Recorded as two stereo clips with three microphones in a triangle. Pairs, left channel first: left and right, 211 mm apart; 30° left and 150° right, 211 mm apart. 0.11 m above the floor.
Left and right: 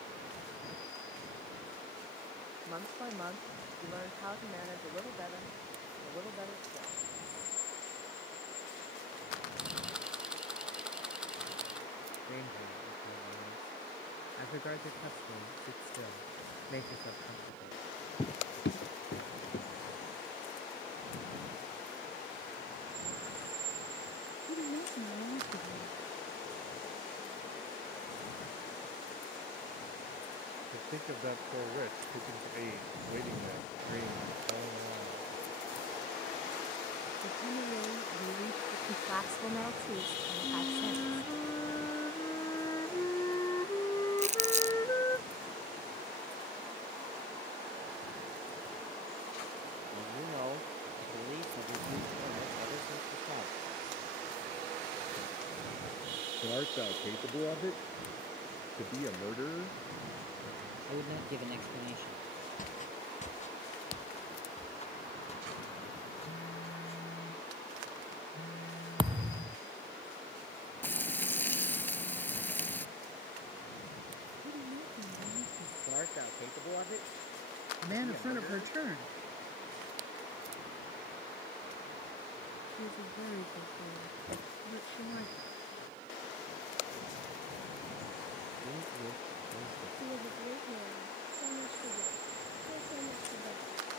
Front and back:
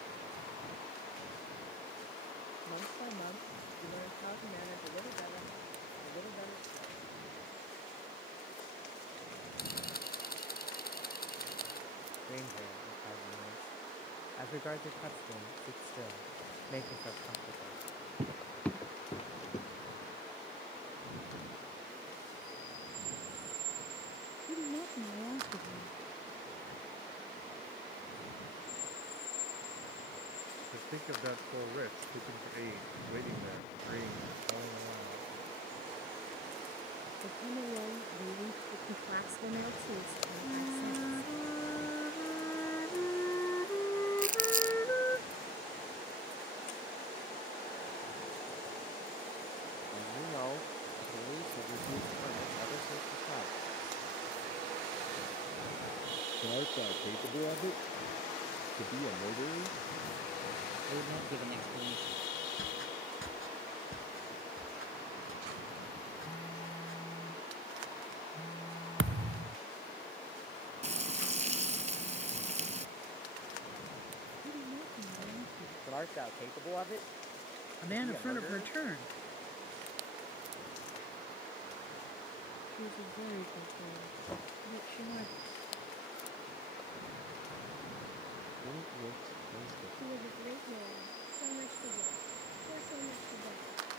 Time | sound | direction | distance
2.7 | a woman speaking | 15° right | ?
9.6 | a camera shutter | 5° right | ?
12.3 | a man speaking | 110° left | ?
18.2 | footsteps | 155° left | ?
24.5 | a woman speaking | 105° left | ?
30.7 | a man speaking | 130° right | ?
37.2 | a woman speaking | 125° left | ?
38.9 | a woman speaking | 175° left | ?
40.4 | a flute | 75° left | ?
44.2 | crumpling | 125° right | ?
49.9 | a man speaking | 35° right | ?
56.4 | a man speaking | 25° left | ?
60.9 | a man speaking | 120° right | ?
62.6 | footsteps | 40° left | ?
66.2 | a phone buzzing | 100° left | ?
69.0 | a thud | 160° right | ?
70.8 | frying | 170° left | ?
74.4 | a woman speaking | 85° right | ?
75.9 | a man speaking | 110° left | ?
77.8 | a woman speaking | 40° right | ?
82.7 | a woman speaking | 70° left | ?
84.3 | knocking | 50° right | ?
88.6 | a man speaking | 105° right | ?
90.0 | a woman speaking | 130° right | ?